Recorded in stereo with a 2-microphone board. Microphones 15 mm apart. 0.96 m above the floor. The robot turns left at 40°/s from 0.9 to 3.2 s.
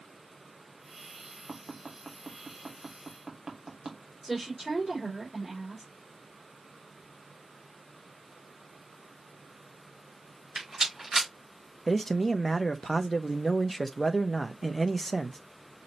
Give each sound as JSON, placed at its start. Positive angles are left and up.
{"t": 1.5, "sound": "tapping", "side_deg": -60, "distance_m": 2.0}
{"t": 4.2, "sound": "a woman speaking", "side_deg": -10, "distance_m": 3.0}
{"t": 10.6, "sound": "a rattle", "side_deg": -25, "distance_m": 3.0}
{"t": 11.9, "sound": "a man speaking", "side_deg": 25, "distance_m": 0.7}